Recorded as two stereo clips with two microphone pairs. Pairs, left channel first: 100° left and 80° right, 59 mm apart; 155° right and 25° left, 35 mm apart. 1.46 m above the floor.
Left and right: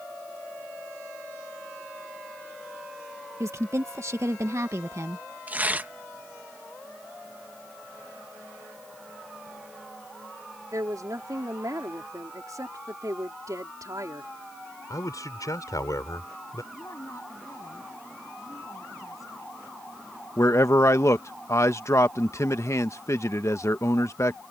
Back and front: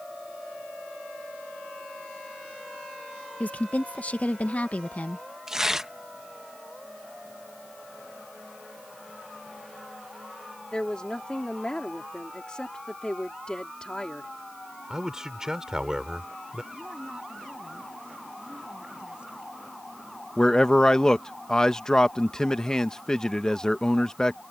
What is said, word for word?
He was convinced that she could have been happy with him. There was nothing the matter with them except that they were dead tired. I would suggest, however, that wherever I looked, eyes dropped and timid hands fidgeted as their owners back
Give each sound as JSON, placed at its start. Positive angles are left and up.
{"t": 3.4, "sound": "a woman speaking", "azimuth_deg": -110}
{"t": 5.5, "sound": "tearing paper", "azimuth_deg": -35}
{"t": 10.7, "sound": "a woman speaking", "azimuth_deg": -90}
{"t": 14.9, "sound": "a man speaking", "azimuth_deg": 95}
{"t": 16.7, "sound": "a woman speaking", "azimuth_deg": 85}
{"t": 20.4, "sound": "a man speaking", "azimuth_deg": 135}